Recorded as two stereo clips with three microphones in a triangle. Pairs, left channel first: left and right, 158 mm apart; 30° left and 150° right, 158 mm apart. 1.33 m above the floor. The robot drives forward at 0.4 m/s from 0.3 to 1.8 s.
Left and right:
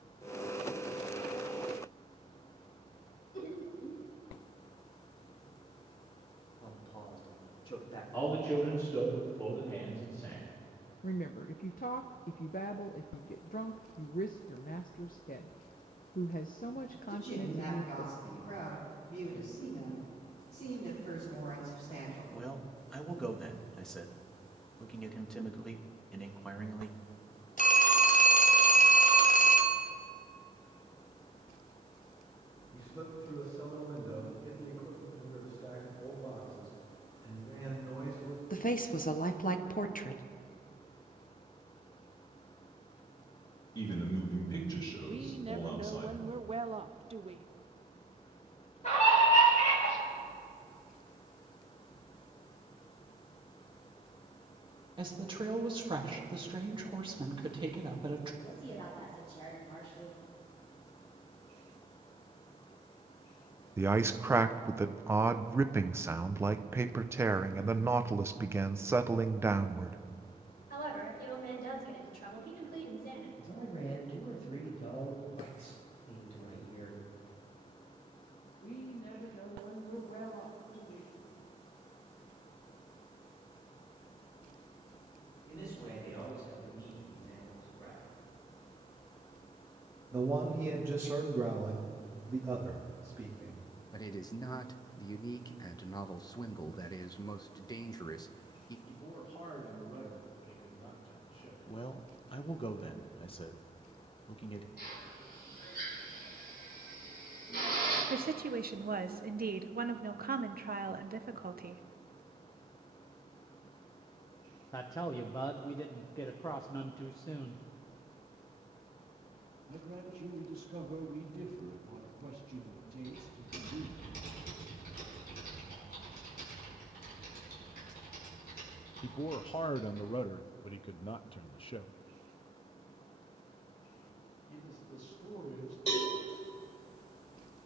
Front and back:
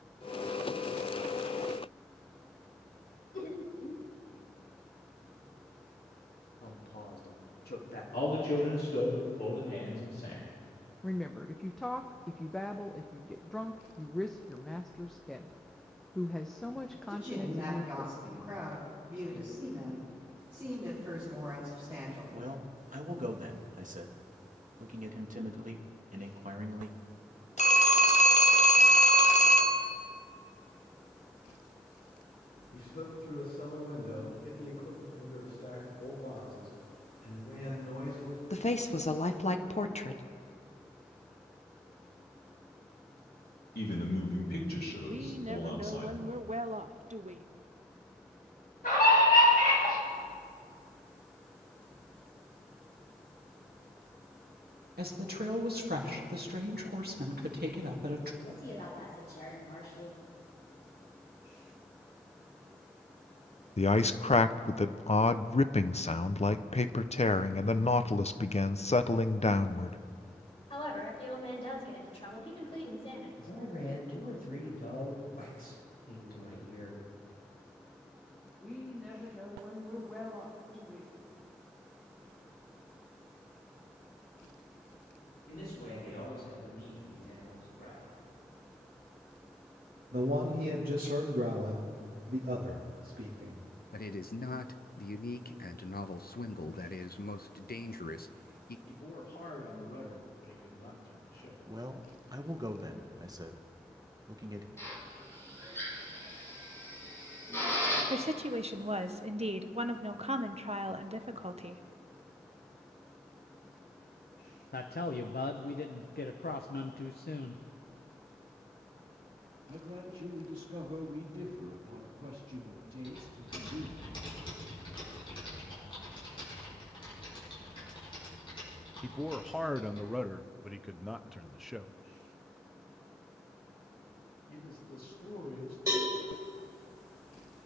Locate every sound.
3.3 s laughter: 60° left, 2.0 m
6.6 s a man speaking: 30° left, 2.5 m
8.1 s a man speaking: 20° left, 3 m
11.0 s a woman speaking: 115° left, 0.6 m
17.1 s a man speaking: 130° left, 6.5 m
22.3 s a man speaking: 175° left, 1.5 m
27.6 s a phone ringing: 65° left, 1.1 m
32.7 s a man speaking: 35° left, 6 m
38.5 s a woman speaking: 70° left, 0.8 m
43.8 s a man speaking: 25° left, 3 m
45.1 s a woman speaking: 130° right, 0.7 m
48.8 s a scream: 50° left, 6 m
55.0 s a woman speaking: 150° right, 2.5 m
58.4 s a woman speaking: 35° left, 3.5 m
63.8 s a man speaking: 20° right, 0.6 m
70.7 s a woman speaking: 80° left, 4.5 m
73.4 s a man speaking: 45° left, 6.5 m
78.6 s a woman speaking: 115° left, 1.9 m
85.5 s a man speaking: 25° left, 7 m
90.1 s a man speaking: 165° right, 1.8 m
93.9 s a man speaking: 30° left, 0.7 m
98.9 s a man speaking: 40° left, 3.5 m
101.7 s a man speaking: 145° left, 0.8 m
104.8 s a drill: 105° left, 6.5 m
108.1 s a woman speaking: 100° right, 0.9 m
114.7 s a man speaking: 25° left, 0.7 m
119.7 s a man speaking: 110° right, 1.8 m
123.0 s typing on a keyboard: 85° left, 6.5 m
129.0 s a man speaking: 125° left, 0.5 m
134.5 s a man speaking: 50° left, 3 m
135.9 s a cowbell: 135° left, 7 m